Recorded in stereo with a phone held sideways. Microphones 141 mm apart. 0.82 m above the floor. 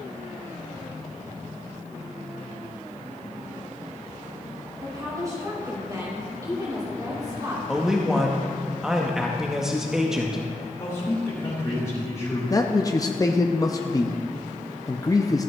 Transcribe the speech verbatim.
Only one. I am acting as his agent. How sweet the country is to be true. That which is fated must be, and grief is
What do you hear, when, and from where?
4.8 s a woman speaking: 25° right (ahead or behind), 4 m
7.7 s a man speaking: 5° right (ahead or behind), 0.9 m
10.8 s a man speaking: 25° left (ahead or behind), 2.5 m
12.5 s a man speaking: 25° left (ahead or behind), 0.5 m